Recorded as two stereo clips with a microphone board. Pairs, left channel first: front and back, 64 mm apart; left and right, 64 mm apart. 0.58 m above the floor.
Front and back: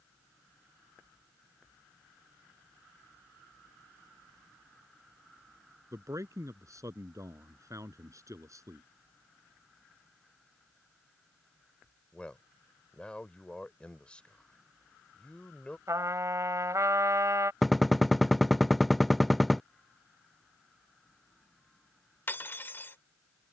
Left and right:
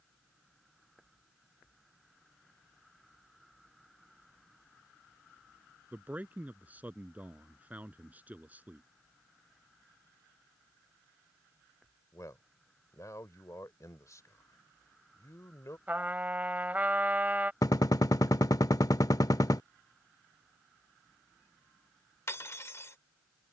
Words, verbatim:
The breaking of the sudden dawn found him still asleep. Well, now you are in the sky. You know...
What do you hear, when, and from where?
5.9 s a man speaking: 155° right
12.1 s a man speaking: 70° left
15.9 s a trumpet: 155° right
17.6 s a gunshot: 90° left
22.3 s cutlery clinking: 50° left